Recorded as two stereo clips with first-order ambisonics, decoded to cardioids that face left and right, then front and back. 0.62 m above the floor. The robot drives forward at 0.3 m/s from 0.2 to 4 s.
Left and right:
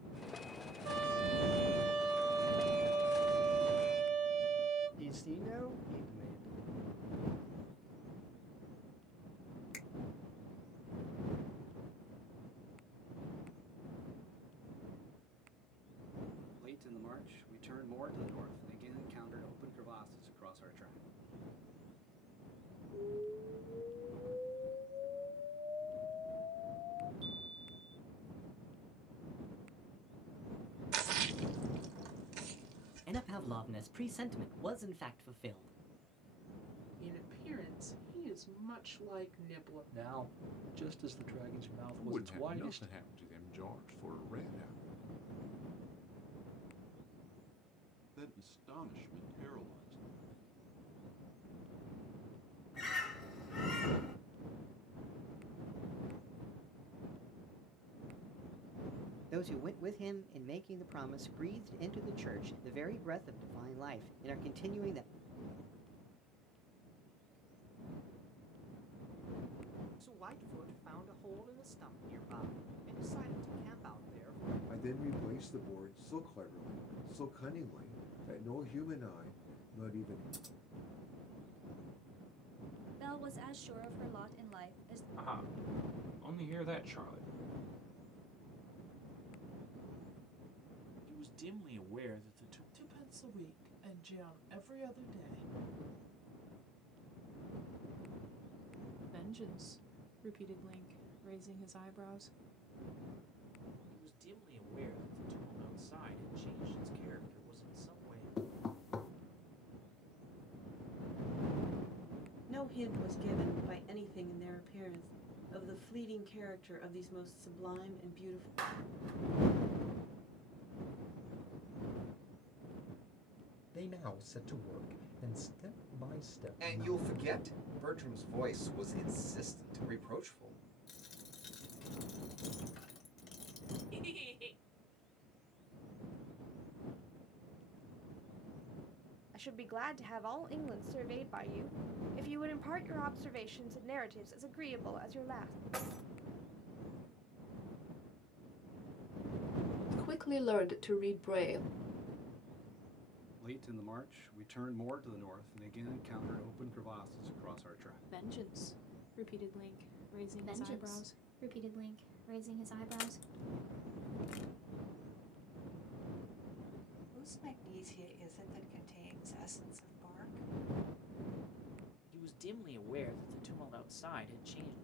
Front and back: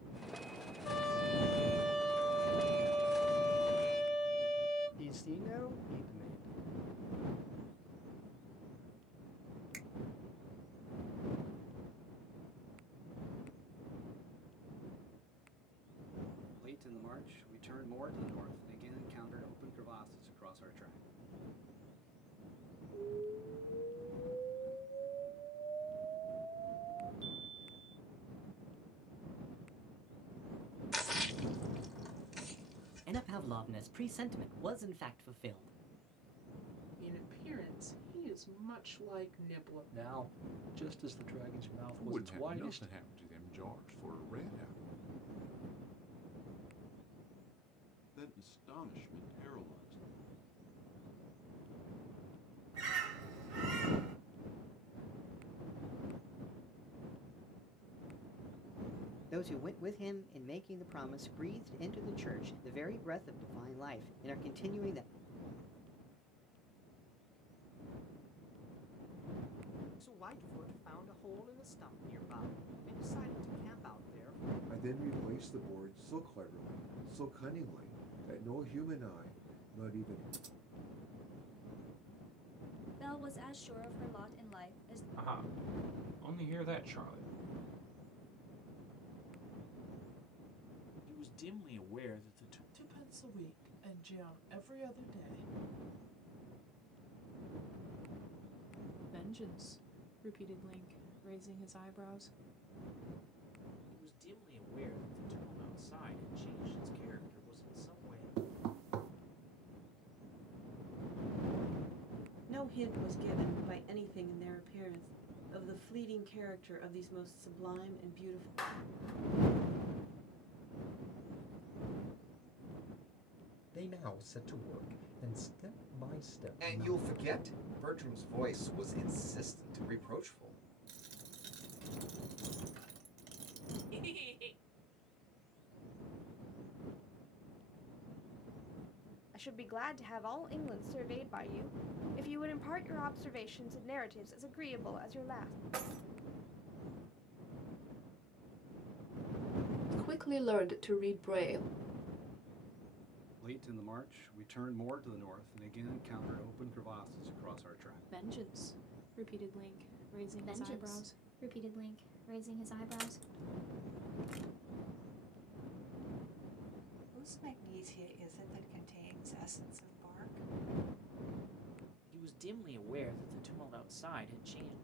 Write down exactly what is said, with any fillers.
Do you see now? Eat me. Late in the march, we turned more to the north and again encountered open crevasses across our track. Anna Pavlovna's presentiment was in fact fulfilled. In appearance, he is much like Nibbler. Now, just as the dragon's mouth was its widest... Nothing happened to them, George, for a red apple. That astonishment paralyzed him. Those who went with him in making the promise breathed into the church the very breath of divine life and are continuing that. So Whitefoot found a hole in a stump nearby and decided to camp out there. I then replaced the board so cleverly, so cunningly, that no human eye, not even... Belle was as sure of her lot in life as... Aha. Only hear that, Charlotte. He was dimly aware that the took two pence a week and jam every other day. Vengeance, repeated Link, raising his eyebrows. He was dimly aware that the tomb outside had changed its character was in some way. No hint was given by anything in their appearance of the fleeting character of these most sublime and beautiful. They now set to work, and step by step... And now. You'll forget, Bertram's voice was insistent and reproachful. I should be glad to have all England surveyed by you, if you would impart your observations and narratives as agreeable as your last. Quickly learned to read Braille. Late in the march, we turned more to the north and again encountered open crevasses across our track. Vengeance, repeated Link, raising Vengeance. his eyebrows. Repeated Link, raising his eyebrows. Whose magnesia is it that contains essence of bark? He was dimly aware that the tumult outside had changed.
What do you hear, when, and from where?
0.8 s a trumpet: 65° right, 1.7 m; by 4.9 s 105° right, 1.6 m
5.0 s a man speaking: 10° right, 0.7 m
9.7 s a finger snap: 125° left, 1.6 m
16.6 s a man speaking: 130° right, 1.3 m
22.9 s an explosion: 140° left, 1.4 m
27.2 s a chime: 140° right, 1.6 m
30.9 s a splash: 100° right, 0.9 m
33.1 s a man speaking: 165° right, 0.8 m
37.0 s a woman speaking: 135° right, 2.5 m
39.9 s a man speaking: 120° right, 0.8 m
42.0 s a man speaking: 95° left, 0.6 m
48.2 s a man speaking: 30° right, 0.9 m
52.7 s a bird: 165° left, 2.5 m
59.3 s a man speaking: 80° right, 0.6 m
70.0 s a man speaking: 45° right, 0.6 m
74.7 s a man speaking: 140° left, 0.7 m
80.3 s scissors: 175° right, 3 m
83.0 s a woman speaking: 80° right, 0.8 m
85.2 s a man speaking: straight behind, 2.5 m
91.1 s a man speaking: 45° right, 1.0 m
92.7 s a woman speaking: 140° right, 3 m
99.1 s a woman speaking: 90° right, 0.8 m
103.9 s a man speaking: 95° right, 1.5 m
108.4 s knocking: 160° left, 0.6 m
112.5 s a woman speaking: 175° right, 2 m
118.6 s a clap: 80° right, 1.2 m
123.7 s a man speaking: 40° left, 0.8 m
126.6 s a man speaking: 135° right, 2.5 m
130.9 s a dropped coin: 155° left, 1.1 m
133.9 s a giggle: 165° right, 1.4 m
139.3 s a woman speaking: 55° right, 0.6 m
145.7 s keys jangling: 165° right, 0.8 m
149.9 s a woman speaking: 105° left, 1.0 m
153.4 s a man speaking: 170° right, 0.8 m
158.1 s a woman speaking: 115° left, 0.8 m
160.5 s a woman speaking: 100° right, 1.0 m
162.9 s crushing: 105° left, 0.6 m
167.1 s a woman speaking: 175° left, 3.5 m
172.1 s a man speaking: 130° left, 1.0 m